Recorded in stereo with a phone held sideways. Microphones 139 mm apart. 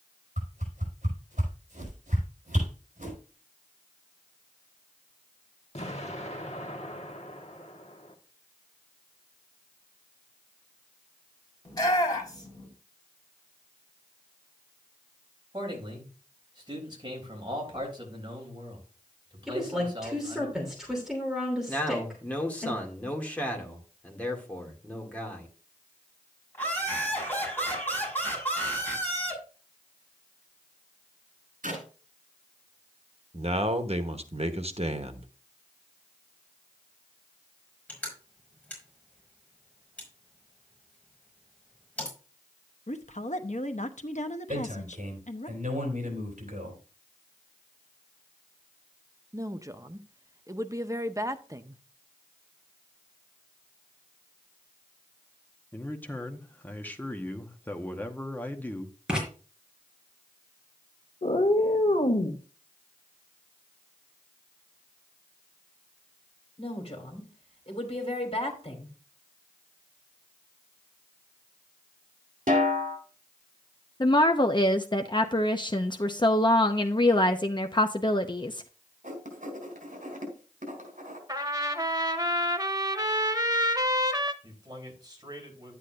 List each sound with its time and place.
0.4 s a whoosh: 65° right (ahead or behind), 4.5 m
5.8 s an explosion: 50° left (ahead or behind), 1.5 m
11.7 s a shout: 30° left (ahead or behind), 4 m
15.5 s a man speaking: 35° right (ahead or behind), 3.5 m
19.5 s a woman speaking: 5° right (ahead or behind), 3 m
21.7 s a man speaking: 10° left (ahead or behind), 2.5 m
26.5 s laughter: 15° left (ahead or behind), 6 m
31.6 s a clap: 70° right (ahead or behind), 6 m
33.3 s a man speaking: 45° right (ahead or behind), 1.0 m
37.9 s crushing: 10° left (ahead or behind), 5.5 m
42.9 s a woman speaking: 60° left (ahead or behind), 0.9 m
44.5 s a man speaking: 70° right (ahead or behind), 4 m
49.3 s a woman speaking: 25° right (ahead or behind), 0.6 m
55.7 s a man speaking: 15° left (ahead or behind), 1.0 m
59.1 s writing: 5° right (ahead or behind), 4.5 m
61.2 s a cat meowing: 75° left (ahead or behind), 1.2 m
66.6 s a woman speaking: 45° left (ahead or behind), 3 m
72.5 s a snare drum: 80° right, 3 m
74.0 s a woman speaking: 35° left (ahead or behind), 0.6 m
79.0 s writing: 70° right (ahead or behind), 3.5 m
81.3 s a trumpet: 30° right (ahead or behind), 1.0 m
84.4 s a man speaking: 30° right (ahead or behind), 3.5 m